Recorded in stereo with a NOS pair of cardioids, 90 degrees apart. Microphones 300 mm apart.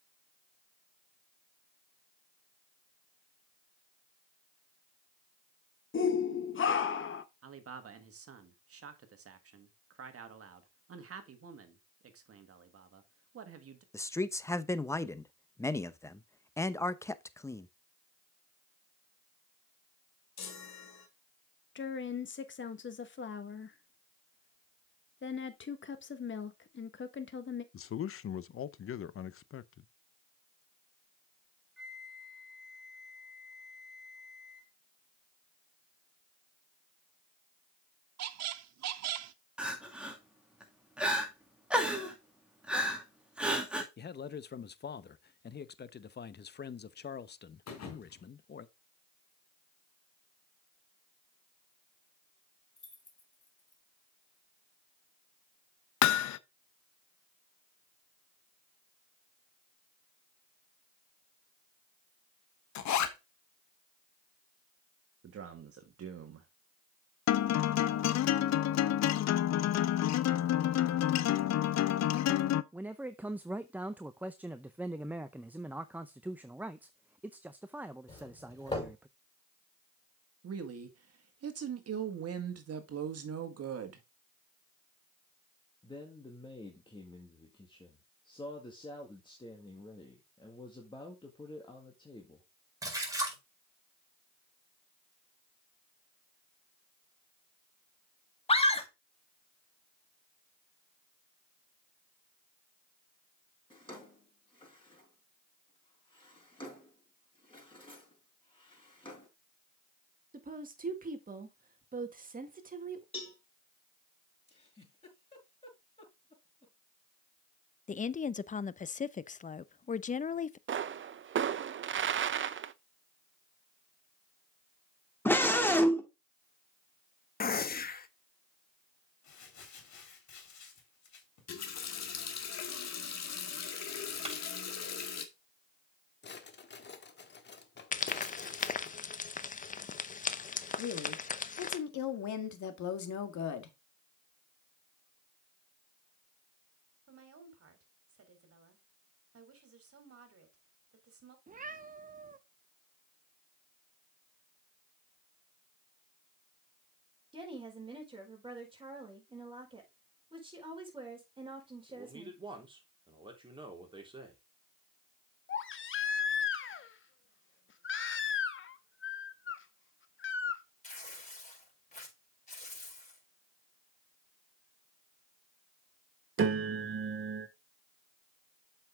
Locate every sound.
5.9 s a shout: 40° left, 1.1 m
7.4 s a man speaking: 50° right, 1.7 m
13.9 s a man speaking: 10° left, 0.8 m
20.4 s a chime: 60° left, 2.5 m
21.8 s a woman speaking: 40° left, 1.5 m
27.7 s a man speaking: 45° left, 0.7 m
31.8 s a flute: straight ahead, 2 m
38.2 s a squeak: 60° right, 0.7 m
39.6 s crying: 5° right, 2.5 m
44.0 s a man speaking: 35° left, 0.8 m
47.7 s a thud: 60° left, 2.5 m
52.8 s keys jangling: 20° left, 1.9 m
56.0 s hammering: 70° left, 0.6 m
62.8 s a zipper: 70° left, 1.4 m
65.2 s a man speaking: 50° right, 1.4 m
67.3 s a guitar: 60° left, 0.6 m
72.7 s a man speaking: 5° right, 0.5 m
78.1 s a doorbell: 15° left, 6 m
80.4 s a woman speaking: 55° right, 1.8 m
85.8 s a man speaking: 15° left, 1.9 m
92.8 s a splash: 10° right, 5 m
98.5 s a scream: 20° left, 2 m
103.7 s a drawer: 15° left, 5.5 m
110.3 s a woman speaking: 30° right, 2 m
113.1 s a cowbell: 20° left, 5.5 m
114.5 s a giggle: 20° left, 5.5 m
117.9 s a woman speaking: 25° left, 0.6 m
120.7 s a pop: 40° right, 0.7 m
125.2 s a scream: 5° left, 2 m
127.4 s a gunshot: 30° left, 0.8 m
129.2 s crumpling: 65° left, 3.5 m
131.5 s a running tap: 55° left, 1.8 m
134.2 s a clap: 20° right, 4 m
136.2 s a drawer: 35° left, 1.4 m
137.9 s frying: 25° left, 0.7 m
140.8 s a woman speaking: 65° left, 1.8 m
147.1 s a woman speaking: 50° right, 3 m
151.5 s a cat meowing: 30° right, 0.9 m
157.3 s a woman speaking: 15° right, 4.5 m
161.9 s a man speaking: 15° right, 3.5 m
165.5 s a baby crying: 40° left, 1.0 m
170.8 s tearing paper: 25° left, 5 m
176.4 s a piano: 40° right, 2 m